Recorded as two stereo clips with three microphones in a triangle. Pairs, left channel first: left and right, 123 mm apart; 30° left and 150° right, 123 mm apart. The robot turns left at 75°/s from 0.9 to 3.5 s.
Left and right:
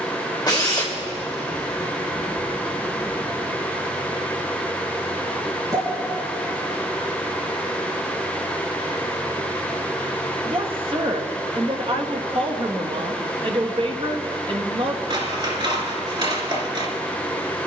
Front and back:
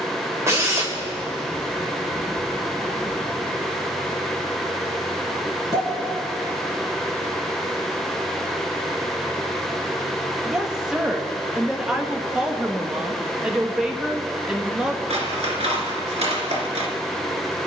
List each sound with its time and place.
0.5 s a drill: 145° left, 3 m; by 0.9 s 140° left, 3 m
5.7 s a pop: 30° right, 4 m
10.4 s a woman speaking: 70° right, 1.3 m
15.1 s scissors: 130° right, 2 m